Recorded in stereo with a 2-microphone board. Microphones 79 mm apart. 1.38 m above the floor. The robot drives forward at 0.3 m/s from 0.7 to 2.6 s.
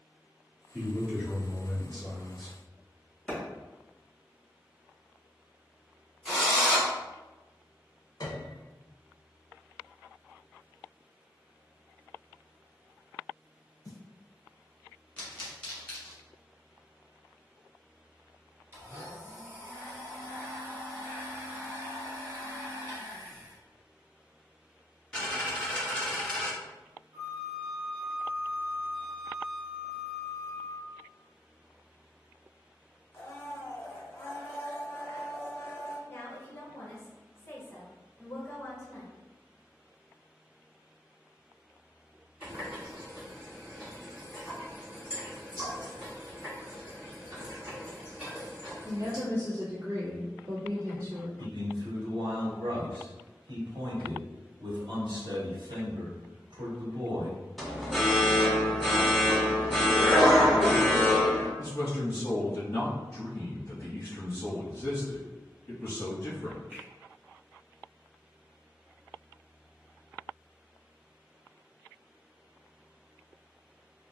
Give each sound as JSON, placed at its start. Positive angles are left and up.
{"t": 0.7, "sound": "a man speaking", "side_deg": -5, "distance_m": 1.4}
{"t": 3.3, "sound": "a clap", "side_deg": 15, "distance_m": 1.6}
{"t": 6.2, "sound": "a drill", "side_deg": -5, "distance_m": 1.1}
{"t": 8.2, "sound": "a piano", "side_deg": 50, "distance_m": 0.7}
{"t": 13.8, "sound": "a snare drum", "side_deg": 45, "distance_m": 0.5}
{"t": 15.2, "sound": "a pop", "side_deg": 20, "distance_m": 1.3}
{"t": 18.7, "sound": "a blender", "side_deg": -30, "distance_m": 1.1}
{"t": 25.1, "sound": "a dropped coin", "side_deg": 15, "distance_m": 0.7}
{"t": 27.1, "sound": "a flute", "side_deg": -40, "distance_m": 1.2}
{"t": 33.1, "sound": "a blender", "side_deg": 35, "distance_m": 0.6}
{"t": 36.1, "sound": "a woman speaking", "side_deg": 30, "distance_m": 0.6}
{"t": 42.4, "sound": "a running tap", "side_deg": -10, "distance_m": 1.7}
{"t": 48.9, "sound": "a woman speaking", "side_deg": -45, "distance_m": 1.2}
{"t": 51.4, "sound": "a man speaking", "side_deg": -80, "distance_m": 1.3}
{"t": 57.6, "sound": "an alarm", "side_deg": 0, "distance_m": 0.6}
{"t": 61.6, "sound": "a man speaking", "side_deg": 35, "distance_m": 1.8}
{"t": 66.7, "sound": "a finger snap", "side_deg": -15, "distance_m": 1.6}